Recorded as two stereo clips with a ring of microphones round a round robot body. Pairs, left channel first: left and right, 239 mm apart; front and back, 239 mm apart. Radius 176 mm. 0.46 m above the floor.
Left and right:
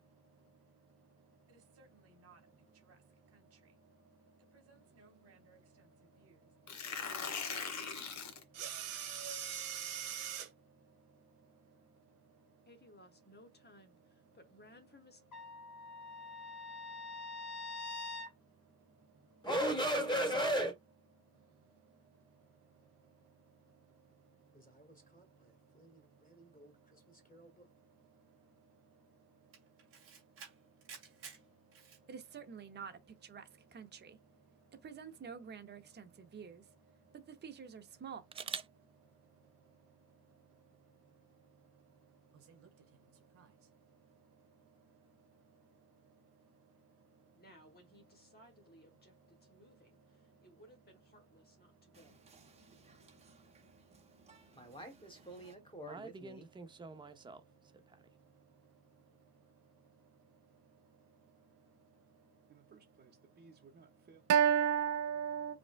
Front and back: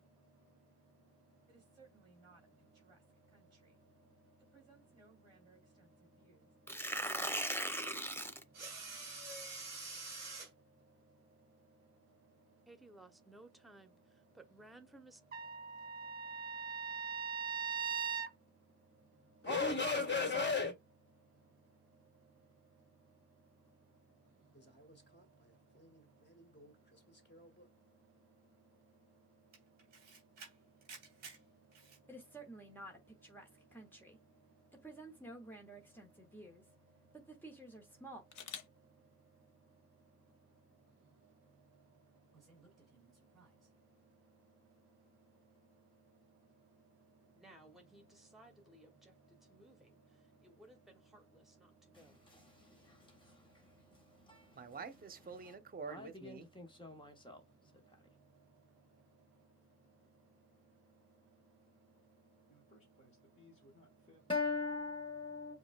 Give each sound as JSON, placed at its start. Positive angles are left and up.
{"t": 1.5, "sound": "a woman speaking", "azimuth_deg": -105, "distance_m": 3.0}
{"t": 6.7, "sound": "tearing paper", "azimuth_deg": 80, "distance_m": 0.8}
{"t": 8.5, "sound": "a drill", "azimuth_deg": -95, "distance_m": 2.0}
{"t": 12.7, "sound": "a woman speaking", "azimuth_deg": 90, "distance_m": 1.0}
{"t": 15.3, "sound": "a trumpet", "azimuth_deg": 125, "distance_m": 0.6}
{"t": 19.4, "sound": "a shout", "azimuth_deg": 25, "distance_m": 1.9}
{"t": 24.5, "sound": "a man speaking", "azimuth_deg": 40, "distance_m": 2.0}
{"t": 29.5, "sound": "a camera shutter", "azimuth_deg": -125, "distance_m": 2.0}
{"t": 32.1, "sound": "a woman speaking", "azimuth_deg": -80, "distance_m": 0.9}
{"t": 38.3, "sound": "a camera shutter", "azimuth_deg": -20, "distance_m": 0.6}
{"t": 42.3, "sound": "a man speaking", "azimuth_deg": -90, "distance_m": 2.5}
{"t": 47.4, "sound": "a woman speaking", "azimuth_deg": 90, "distance_m": 1.1}
{"t": 51.9, "sound": "whispering", "azimuth_deg": -50, "distance_m": 1.1}
{"t": 54.5, "sound": "a man speaking", "azimuth_deg": 150, "distance_m": 0.9}
{"t": 55.9, "sound": "a woman speaking", "azimuth_deg": -45, "distance_m": 0.8}
{"t": 62.5, "sound": "a man speaking", "azimuth_deg": -55, "distance_m": 1.0}
{"t": 64.3, "sound": "a guitar", "azimuth_deg": -75, "distance_m": 0.6}